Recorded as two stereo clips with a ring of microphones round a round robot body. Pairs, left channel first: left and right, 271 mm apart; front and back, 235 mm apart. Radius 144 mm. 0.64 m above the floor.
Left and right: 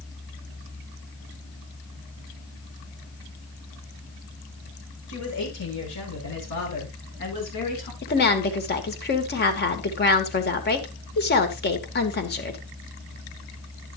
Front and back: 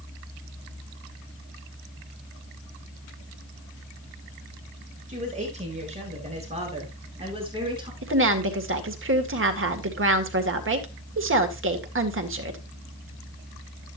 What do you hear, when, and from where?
5.1 s a woman speaking: 120° left, 8.5 m; by 7.9 s 110° left, 7 m
8.0 s a woman speaking: 145° left, 2 m